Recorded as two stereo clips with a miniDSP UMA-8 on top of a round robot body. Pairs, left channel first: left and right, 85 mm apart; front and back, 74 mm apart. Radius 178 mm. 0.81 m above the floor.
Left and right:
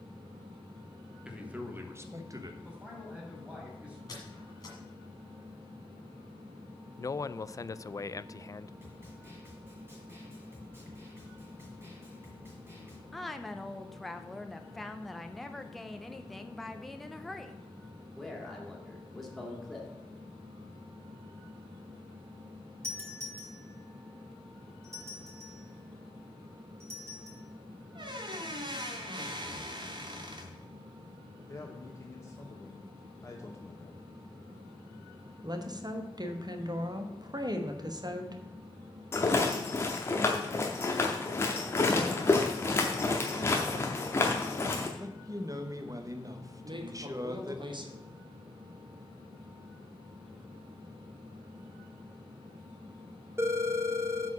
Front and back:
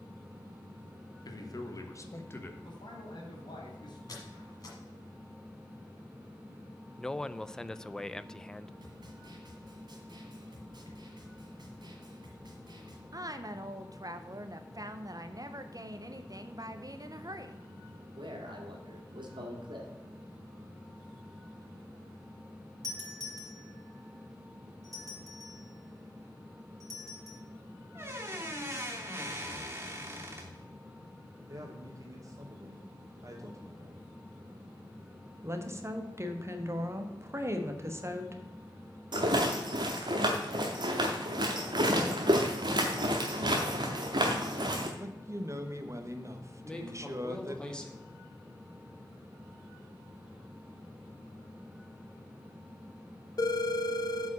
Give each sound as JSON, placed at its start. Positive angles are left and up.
{"t": 1.2, "sound": "a man speaking", "azimuth_deg": -10, "distance_m": 1.7}
{"t": 2.6, "sound": "a man speaking", "azimuth_deg": -10, "distance_m": 3.0}
{"t": 4.1, "sound": "a squeak", "azimuth_deg": 45, "distance_m": 1.6}
{"t": 7.0, "sound": "a man speaking", "azimuth_deg": 80, "distance_m": 0.5}
{"t": 8.8, "sound": "a snare drum", "azimuth_deg": -155, "distance_m": 1.8}
{"t": 13.1, "sound": "a woman speaking", "azimuth_deg": 180, "distance_m": 0.8}
{"t": 18.1, "sound": "a man speaking", "azimuth_deg": 180, "distance_m": 2.0}
{"t": 22.8, "sound": "a doorbell", "azimuth_deg": -145, "distance_m": 3.5}
{"t": 27.9, "sound": "a squeak", "azimuth_deg": -120, "distance_m": 0.6}
{"t": 31.5, "sound": "a man speaking", "azimuth_deg": 145, "distance_m": 1.2}
{"t": 35.4, "sound": "a woman speaking", "azimuth_deg": -125, "distance_m": 1.3}
{"t": 39.1, "sound": "a rattle", "azimuth_deg": 150, "distance_m": 0.6}
{"t": 45.0, "sound": "a man speaking", "azimuth_deg": -135, "distance_m": 1.1}
{"t": 46.6, "sound": "a man speaking", "azimuth_deg": -80, "distance_m": 1.8}
{"t": 53.4, "sound": "a phone ringing", "azimuth_deg": -30, "distance_m": 1.1}